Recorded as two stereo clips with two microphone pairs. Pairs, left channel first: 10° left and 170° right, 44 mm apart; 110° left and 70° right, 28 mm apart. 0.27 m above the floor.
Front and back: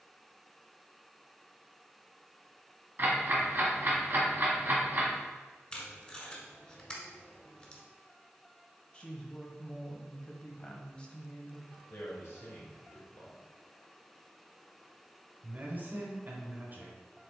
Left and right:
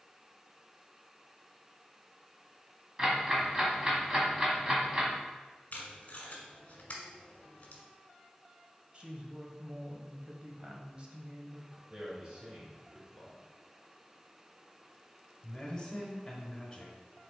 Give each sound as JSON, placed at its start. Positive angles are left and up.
{"t": 3.0, "sound": "ticking", "azimuth_deg": -135, "distance_m": 2.0}
{"t": 5.7, "sound": "tape being pulled", "azimuth_deg": 75, "distance_m": 1.5}
{"t": 8.9, "sound": "a woman speaking", "azimuth_deg": -40, "distance_m": 1.2}
{"t": 11.9, "sound": "a man speaking", "azimuth_deg": -10, "distance_m": 3.0}
{"t": 15.4, "sound": "a man speaking", "azimuth_deg": 175, "distance_m": 1.5}